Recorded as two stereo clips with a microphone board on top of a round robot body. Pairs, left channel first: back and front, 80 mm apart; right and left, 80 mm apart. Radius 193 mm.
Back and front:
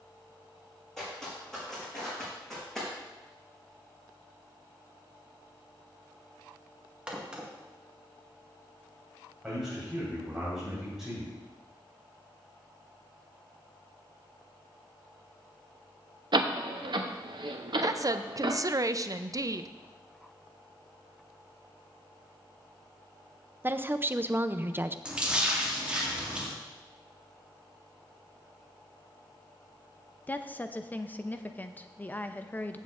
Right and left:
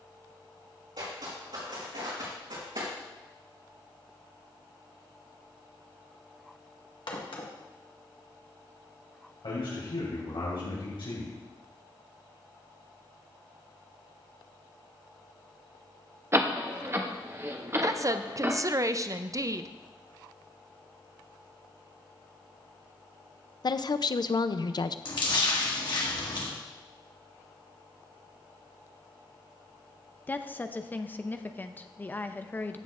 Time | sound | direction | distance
1.0 | footsteps | 95° left | 4.5 m
7.1 | a crack | 80° right | 1.8 m
9.4 | a man speaking | 85° right | 3.5 m
16.3 | a door slam | 30° left | 0.7 m
17.8 | a woman speaking | 45° left | 0.6 m
23.6 | a woman speaking | 65° right | 0.6 m
25.1 | a splash | 75° right | 2 m
30.3 | a woman speaking | 135° right | 0.8 m